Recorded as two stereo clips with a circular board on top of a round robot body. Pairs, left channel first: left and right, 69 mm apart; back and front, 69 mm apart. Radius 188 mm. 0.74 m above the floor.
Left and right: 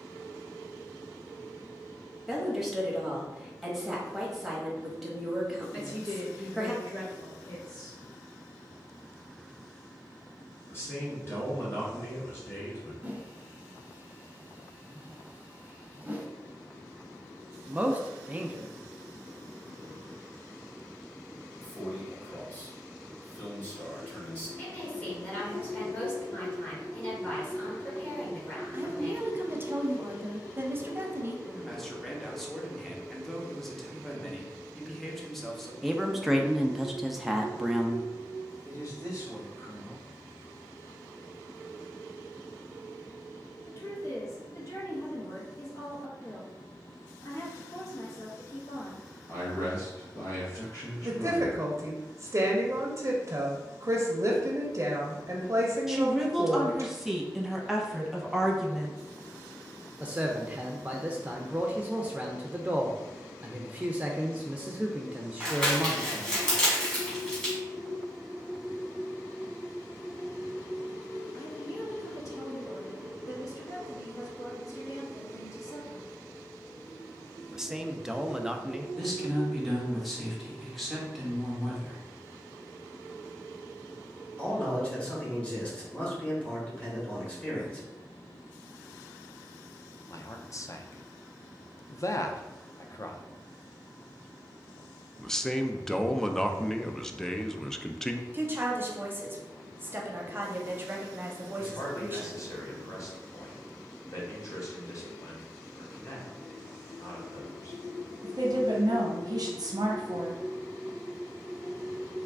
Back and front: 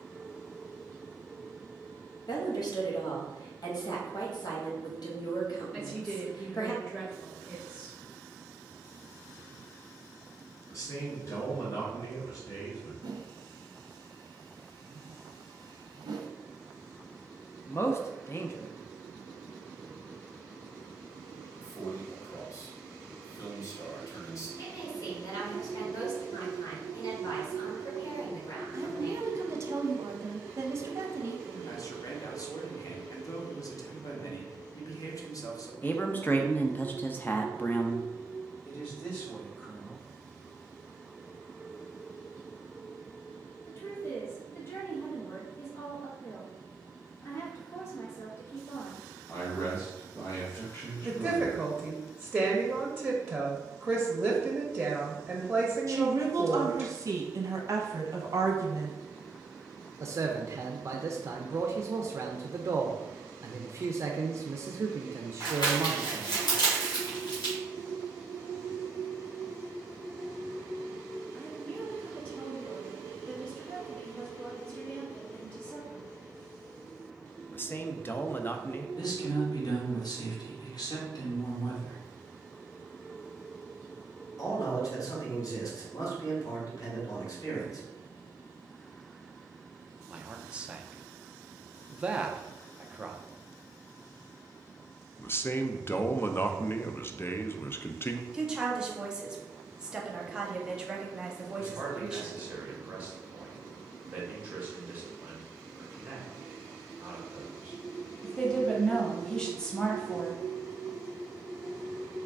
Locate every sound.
2.3 s a woman speaking: straight behind, 1.1 m
5.7 s a woman speaking: 100° left, 1.8 m
10.7 s a man speaking: 145° left, 1.3 m
13.0 s a whoosh: 20° right, 0.6 m
17.7 s a man speaking: 150° right, 0.6 m
21.6 s a man speaking: 150° left, 1.6 m
24.6 s a woman speaking: 155° left, 1.6 m
28.7 s a woman speaking: 40° right, 0.7 m
31.5 s a man speaking: 175° left, 1.0 m
35.8 s a man speaking: 175° right, 0.5 m
38.6 s a man speaking: 115° left, 2.0 m
43.7 s a woman speaking: 130° left, 1.3 m
49.3 s a man speaking: 125° left, 1.1 m
51.0 s a woman speaking: 70° right, 0.8 m
55.9 s a woman speaking: 5° right, 0.9 m
60.0 s a man speaking: 25° right, 0.6 m
65.4 s crumpling: 170° left, 1.6 m
71.3 s a woman speaking: 110° left, 1.5 m
77.5 s a man speaking: 165° right, 0.5 m
79.0 s a man speaking: straight behind, 1.3 m
84.4 s a man speaking: 160° left, 1.6 m
90.1 s a man speaking: 70° left, 0.6 m
95.2 s a man speaking: 170° left, 0.5 m
98.3 s a woman speaking: 70° right, 1.0 m
101.5 s a man speaking: 60° left, 1.3 m
108.2 s a woman speaking: 100° right, 1.0 m